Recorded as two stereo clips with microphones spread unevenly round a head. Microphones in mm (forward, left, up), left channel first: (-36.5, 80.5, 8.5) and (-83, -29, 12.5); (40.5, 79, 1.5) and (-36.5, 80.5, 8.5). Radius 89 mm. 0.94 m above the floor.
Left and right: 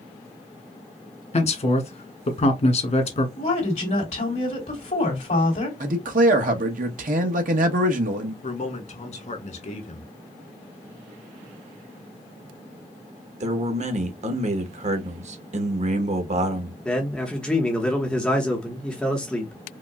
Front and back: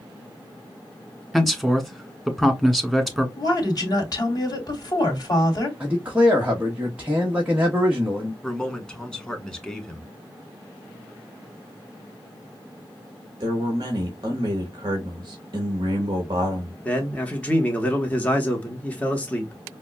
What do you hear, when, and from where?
1.3 s a man speaking: 80° left, 1.4 m
3.4 s a woman speaking: 30° left, 2 m
5.8 s a man speaking: 100° right, 0.9 m
8.4 s a man speaking: 75° left, 1.7 m
13.4 s a man speaking: 125° right, 1.1 m
16.9 s a man speaking: 5° right, 0.9 m